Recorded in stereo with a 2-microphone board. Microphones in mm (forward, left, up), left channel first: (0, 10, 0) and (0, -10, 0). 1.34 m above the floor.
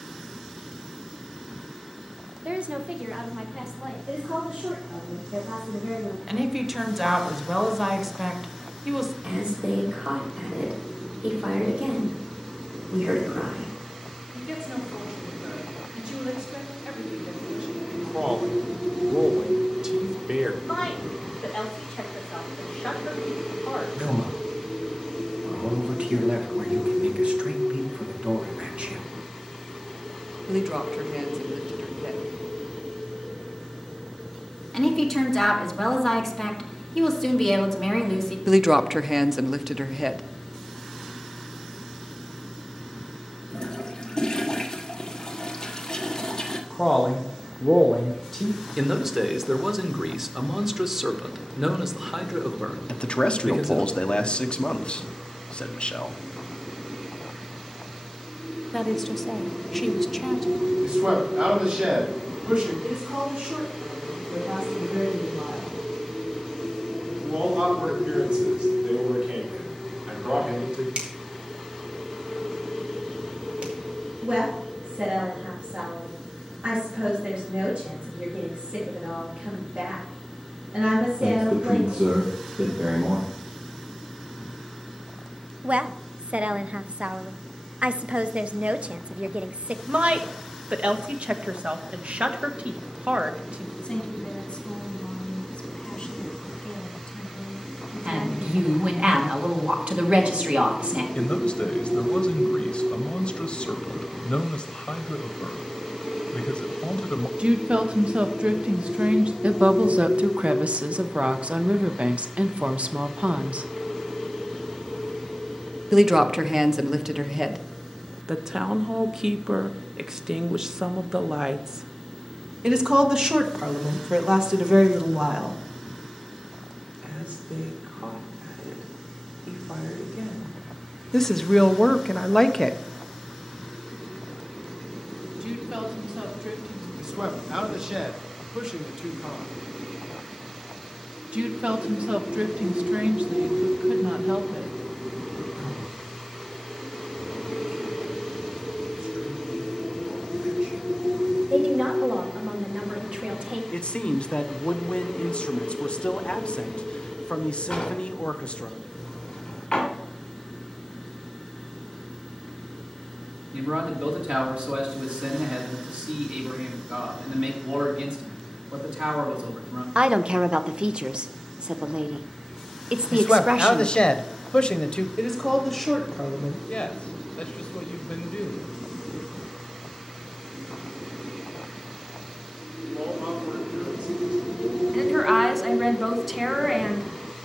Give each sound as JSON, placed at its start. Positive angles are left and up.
{"t": 2.5, "sound": "a woman speaking", "side_deg": -75, "distance_m": 0.8}
{"t": 4.1, "sound": "a woman speaking", "side_deg": -75, "distance_m": 1.6}
{"t": 6.3, "sound": "a woman speaking", "side_deg": -15, "distance_m": 1.1}
{"t": 9.2, "sound": "a woman speaking", "side_deg": -85, "distance_m": 4.5}
{"t": 14.3, "sound": "a woman speaking", "side_deg": -35, "distance_m": 4.0}
{"t": 18.0, "sound": "a man speaking", "side_deg": -35, "distance_m": 1.1}
{"t": 20.6, "sound": "a woman speaking", "side_deg": 25, "distance_m": 5.0}
{"t": 23.9, "sound": "a man speaking", "side_deg": -55, "distance_m": 1.6}
{"t": 30.5, "sound": "a woman speaking", "side_deg": -15, "distance_m": 1.1}
{"t": 34.7, "sound": "a woman speaking", "side_deg": 10, "distance_m": 1.9}
{"t": 38.5, "sound": "a woman speaking", "side_deg": -15, "distance_m": 0.5}
{"t": 43.5, "sound": "a toilet flushing", "side_deg": 35, "distance_m": 1.2}
{"t": 46.7, "sound": "a man speaking", "side_deg": 10, "distance_m": 1.0}
{"t": 48.8, "sound": "a man speaking", "side_deg": -25, "distance_m": 1.0}
{"t": 52.9, "sound": "a man speaking", "side_deg": 55, "distance_m": 0.6}
{"t": 58.7, "sound": "a woman speaking", "side_deg": 10, "distance_m": 0.9}
{"t": 60.8, "sound": "a man speaking", "side_deg": -70, "distance_m": 5.5}
{"t": 62.8, "sound": "a woman speaking", "side_deg": -80, "distance_m": 4.5}
{"t": 67.2, "sound": "a man speaking", "side_deg": -50, "distance_m": 3.5}
{"t": 71.0, "sound": "a finger snap", "side_deg": -65, "distance_m": 2.0}
{"t": 74.2, "sound": "a woman speaking", "side_deg": -75, "distance_m": 3.0}
{"t": 81.2, "sound": "a man speaking", "side_deg": -80, "distance_m": 1.6}
{"t": 85.6, "sound": "a woman speaking", "side_deg": -80, "distance_m": 0.6}
{"t": 89.9, "sound": "a woman speaking", "side_deg": -80, "distance_m": 0.9}
{"t": 93.8, "sound": "a woman speaking", "side_deg": 55, "distance_m": 2.5}
{"t": 98.0, "sound": "a woman speaking", "side_deg": -75, "distance_m": 2.0}
{"t": 101.2, "sound": "a man speaking", "side_deg": 55, "distance_m": 0.7}
{"t": 107.4, "sound": "a woman speaking", "side_deg": -55, "distance_m": 0.5}
{"t": 109.4, "sound": "a woman speaking", "side_deg": -85, "distance_m": 0.7}
{"t": 115.9, "sound": "a woman speaking", "side_deg": -15, "distance_m": 0.7}
{"t": 118.3, "sound": "a woman speaking", "side_deg": -25, "distance_m": 0.6}
{"t": 122.6, "sound": "a woman speaking", "side_deg": -30, "distance_m": 1.2}
{"t": 127.0, "sound": "a woman speaking", "side_deg": -75, "distance_m": 2.5}
{"t": 131.1, "sound": "a woman speaking", "side_deg": 20, "distance_m": 0.7}
{"t": 135.4, "sound": "a woman speaking", "side_deg": -50, "distance_m": 1.9}
{"t": 137.0, "sound": "a man speaking", "side_deg": -25, "distance_m": 1.0}
{"t": 141.3, "sound": "a woman speaking", "side_deg": -70, "distance_m": 1.0}
{"t": 145.5, "sound": "a man speaking", "side_deg": -85, "distance_m": 4.0}
{"t": 151.5, "sound": "a woman speaking", "side_deg": -45, "distance_m": 1.9}
{"t": 153.7, "sound": "a man speaking", "side_deg": 60, "distance_m": 0.8}
{"t": 157.7, "sound": "a drawer", "side_deg": 50, "distance_m": 3.0}
{"t": 163.5, "sound": "a man speaking", "side_deg": -80, "distance_m": 3.0}
{"t": 169.9, "sound": "a woman speaking", "side_deg": -45, "distance_m": 0.6}
{"t": 173.1, "sound": "a man speaking", "side_deg": 45, "distance_m": 0.7}
{"t": 175.2, "sound": "a woman speaking", "side_deg": 0, "distance_m": 0.9}
{"t": 176.7, "sound": "a man speaking", "side_deg": 60, "distance_m": 0.7}
{"t": 182.9, "sound": "a man speaking", "side_deg": -55, "distance_m": 3.0}
{"t": 184.9, "sound": "a woman speaking", "side_deg": -10, "distance_m": 1.3}